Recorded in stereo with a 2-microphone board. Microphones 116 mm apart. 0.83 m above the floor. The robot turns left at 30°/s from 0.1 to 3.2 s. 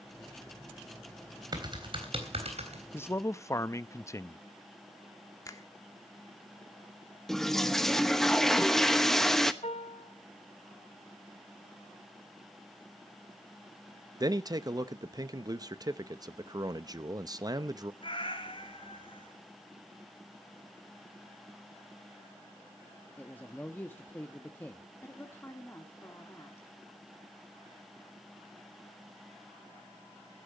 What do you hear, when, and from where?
1.5 s typing on a keyboard: 35° right (ahead or behind), 3.5 m; by 2.8 s 75° right (ahead or behind), 3.5 m
2.9 s a man speaking: 20° left (ahead or behind), 0.5 m; by 4.4 s 25° left (ahead or behind), 0.5 m
5.5 s a finger snap: 30° left (ahead or behind), 1.3 m
7.3 s a toilet flushing: 5° left (ahead or behind), 0.9 m
9.6 s a piano: 70° left (ahead or behind), 5 m
14.2 s a man speaking: 35° right (ahead or behind), 0.7 m
18.0 s a cat meowing: 45° left (ahead or behind), 2.5 m
23.2 s a man speaking: 15° left (ahead or behind), 0.9 m
25.0 s a woman speaking: 20° left (ahead or behind), 2.5 m